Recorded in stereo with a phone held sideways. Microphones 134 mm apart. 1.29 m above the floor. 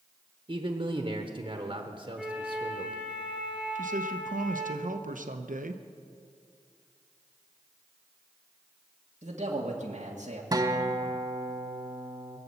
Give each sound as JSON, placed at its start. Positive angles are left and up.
{"t": 0.5, "sound": "a man speaking", "side_deg": -45, "distance_m": 1.0}
{"t": 2.2, "sound": "a flute", "side_deg": -10, "distance_m": 1.6}
{"t": 3.8, "sound": "a man speaking", "side_deg": -85, "distance_m": 0.8}
{"t": 9.2, "sound": "a man speaking", "side_deg": -60, "distance_m": 1.9}
{"t": 10.5, "sound": "a guitar", "side_deg": -25, "distance_m": 1.1}